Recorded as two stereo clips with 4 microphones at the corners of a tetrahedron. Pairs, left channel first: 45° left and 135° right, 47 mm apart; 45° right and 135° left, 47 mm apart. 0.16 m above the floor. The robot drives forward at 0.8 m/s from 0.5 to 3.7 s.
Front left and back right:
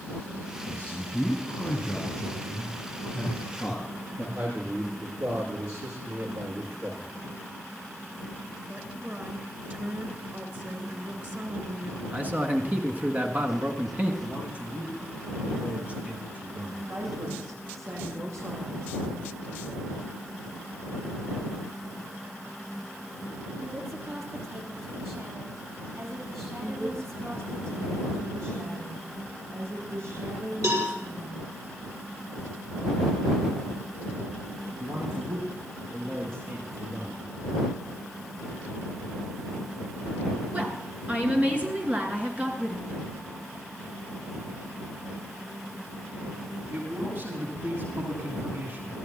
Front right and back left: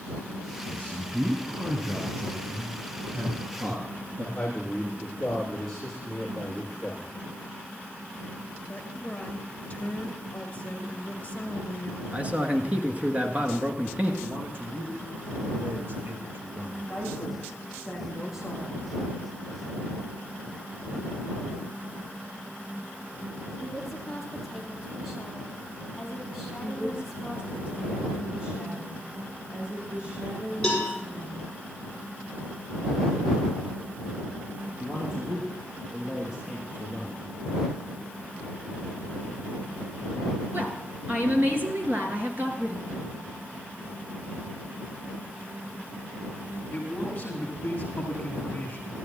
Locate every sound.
0.7 s a man speaking: 90° left, 3.5 m; by 4.2 s 130° left, 4.5 m
4.3 s a man speaking: 125° right, 9 m
8.7 s a woman speaking: 100° right, 2.5 m
12.1 s a man speaking: 175° right, 2 m
14.2 s a man speaking: 165° left, 3 m
16.8 s a woman speaking: 145° right, 7.5 m
23.6 s a woman speaking: 135° right, 4.5 m
26.6 s a woman speaking: 160° right, 7.5 m
30.6 s a cowbell: 125° right, 6.5 m
34.8 s a man speaking: 160° right, 3 m
40.5 s a woman speaking: 170° left, 3 m
46.7 s a man speaking: 105° right, 8.5 m